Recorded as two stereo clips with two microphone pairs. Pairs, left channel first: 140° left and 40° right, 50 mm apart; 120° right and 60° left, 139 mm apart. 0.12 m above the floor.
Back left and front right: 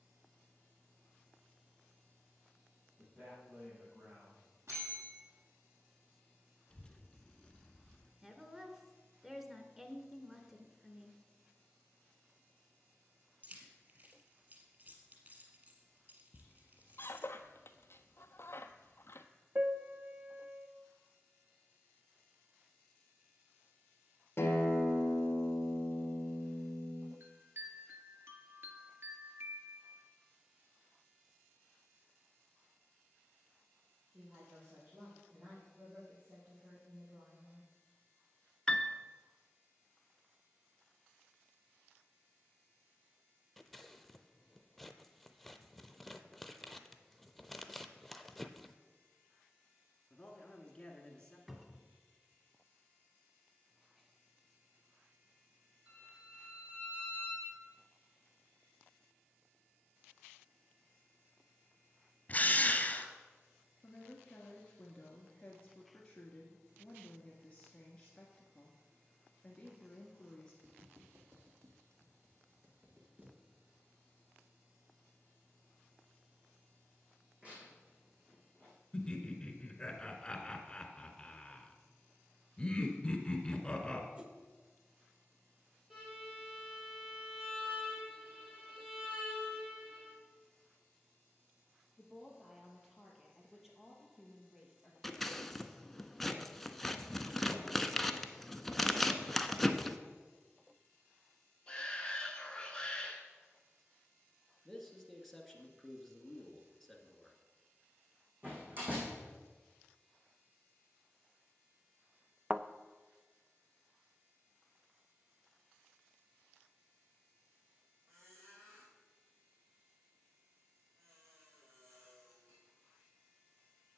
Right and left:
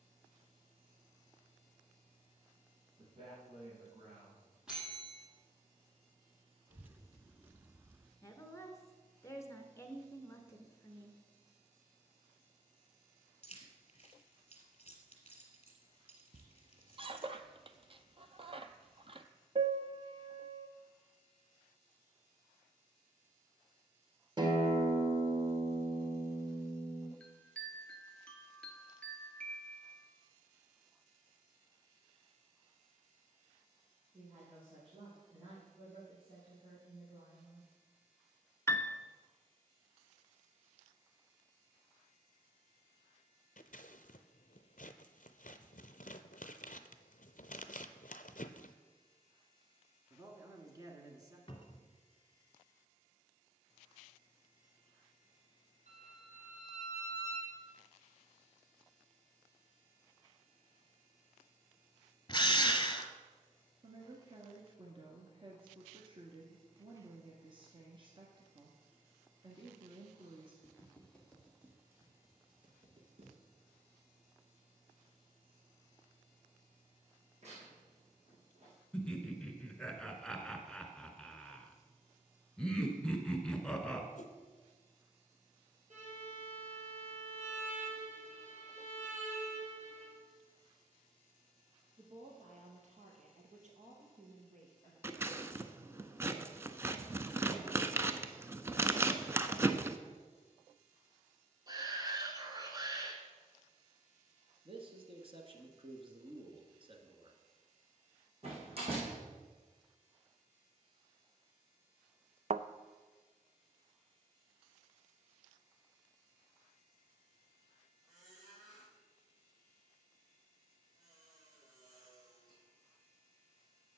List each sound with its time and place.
3.0 s a man speaking: 15° left, 4 m
4.7 s a bell: 25° right, 4.5 m
6.7 s a child speaking: 105° left, 0.7 m
8.2 s a woman speaking: 100° right, 1.1 m
13.4 s keys jangling: 85° right, 1.9 m
16.3 s a squeak: 105° left, 0.6 m
19.6 s a piano: 15° left, 0.6 m
24.4 s a guitar: 110° left, 2.0 m
27.2 s a chime: 40° right, 1.3 m
34.1 s a woman speaking: 5° left, 5 m
38.7 s a piano: 175° right, 0.5 m
43.6 s scissors: 130° right, 0.5 m
50.1 s a man speaking: 80° left, 1.5 m
51.5 s a cupboard door: 115° right, 1.2 m
55.9 s a violin: 20° left, 2.5 m
62.3 s a drill: 175° right, 0.8 m
63.8 s a woman speaking: 80° left, 1.3 m
70.6 s footsteps: 50° right, 2.5 m; by 73.3 s 15° left, 3 m
77.4 s tearing paper: 20° left, 5 m
78.9 s laughter: 165° left, 1.1 m
84.2 s a whoosh: 105° right, 0.8 m
85.9 s a violin: 35° left, 3 m
92.0 s a woman speaking: 45° left, 2.5 m
95.0 s scissors: 60° left, 0.6 m
101.7 s a shout: 80° left, 1.9 m
104.7 s a man speaking: 55° left, 1.5 m
108.4 s a door slam: 15° left, 5 m
112.5 s a thud: 20° left, 0.6 m
118.1 s a squeak: 5° right, 5 m